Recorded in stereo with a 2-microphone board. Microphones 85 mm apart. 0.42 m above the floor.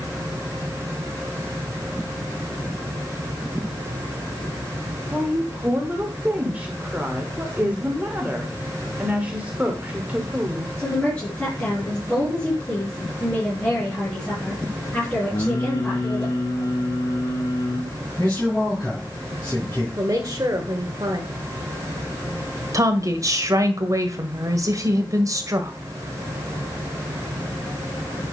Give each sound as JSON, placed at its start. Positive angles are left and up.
{"t": 5.1, "sound": "a woman speaking", "side_deg": -15, "distance_m": 1.6}
{"t": 10.8, "sound": "a woman speaking", "side_deg": 15, "distance_m": 6.0}
{"t": 15.3, "sound": "singing", "side_deg": 45, "distance_m": 2.5}
{"t": 18.2, "sound": "a man speaking", "side_deg": 20, "distance_m": 5.0}
{"t": 20.0, "sound": "a woman speaking", "side_deg": -40, "distance_m": 1.6}
{"t": 22.7, "sound": "a woman speaking", "side_deg": -40, "distance_m": 1.7}